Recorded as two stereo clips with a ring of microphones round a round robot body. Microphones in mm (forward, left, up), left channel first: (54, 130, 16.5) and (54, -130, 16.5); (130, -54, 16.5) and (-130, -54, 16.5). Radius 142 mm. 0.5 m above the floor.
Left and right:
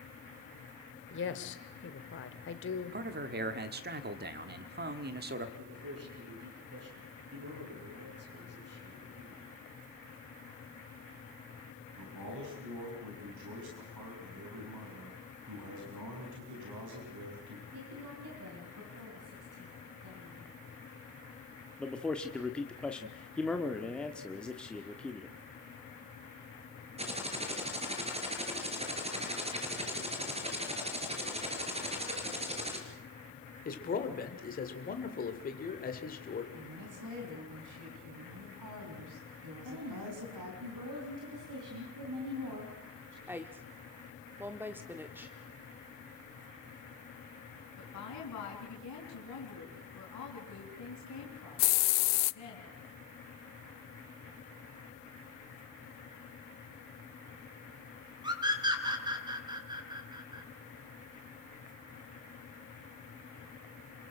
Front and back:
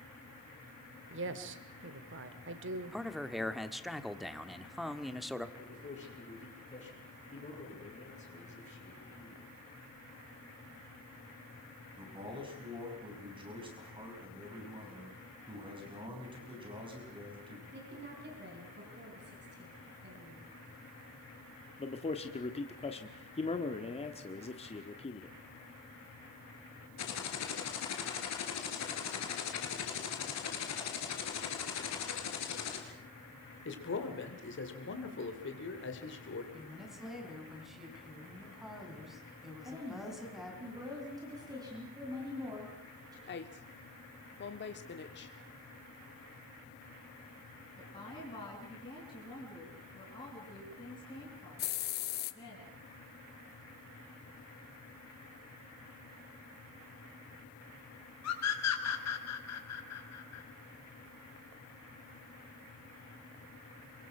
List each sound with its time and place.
1.1 s a woman speaking: 135° left, 1.5 m
2.9 s a man speaking: 90° right, 1.3 m
5.6 s a man speaking: 65° right, 9.5 m
12.0 s a man speaking: 110° right, 5 m
17.7 s a woman speaking: 130° right, 4.5 m
21.8 s a man speaking: 10° left, 1.3 m
27.0 s typing on a keyboard: 25° right, 3.5 m
33.6 s a man speaking: 40° left, 2 m
36.5 s a woman speaking: 90° right, 5.5 m
39.6 s a woman speaking: 105° right, 4 m
43.3 s a woman speaking: 10° right, 1.2 m
47.8 s a woman speaking: 75° left, 5 m
51.6 s a hiss: 60° left, 0.5 m
58.2 s a scream: 15° right, 4 m